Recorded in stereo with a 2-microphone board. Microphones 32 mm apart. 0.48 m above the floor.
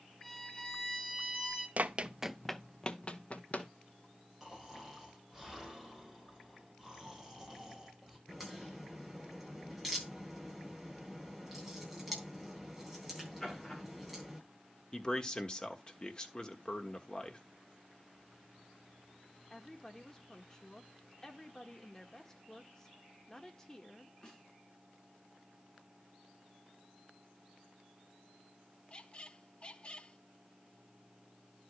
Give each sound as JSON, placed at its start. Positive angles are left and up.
{"t": 0.2, "sound": "a violin", "side_deg": 10, "distance_m": 8.0}
{"t": 1.8, "sound": "running footsteps", "side_deg": -45, "distance_m": 0.6}
{"t": 4.4, "sound": "snoring", "side_deg": 0, "distance_m": 7.5}
{"t": 8.3, "sound": "a crack", "side_deg": 0, "distance_m": 8.5}
{"t": 13.4, "sound": "laughter", "side_deg": 20, "distance_m": 7.0}
{"t": 14.9, "sound": "a man speaking", "side_deg": 25, "distance_m": 1.4}
{"t": 19.5, "sound": "a woman speaking", "side_deg": 15, "distance_m": 1.4}
{"t": 24.2, "sound": "a snare drum", "side_deg": 25, "distance_m": 5.0}
{"t": 28.9, "sound": "a squeak", "side_deg": 35, "distance_m": 0.7}